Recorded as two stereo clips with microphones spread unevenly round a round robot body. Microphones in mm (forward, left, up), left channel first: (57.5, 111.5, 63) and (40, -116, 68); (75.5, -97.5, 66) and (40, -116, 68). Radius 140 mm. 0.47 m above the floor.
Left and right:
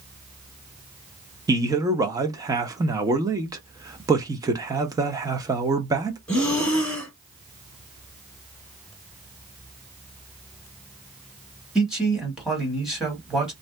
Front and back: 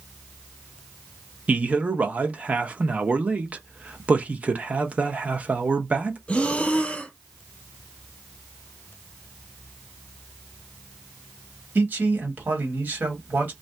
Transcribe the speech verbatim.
He had arrived half an hour late, but he could have that half hour back. Peachy and Polynesia watched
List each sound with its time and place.
1.5 s a man speaking: 155° right, 0.8 m
6.3 s breathing: 5° left, 1.4 m
11.8 s a man speaking: straight behind, 1.6 m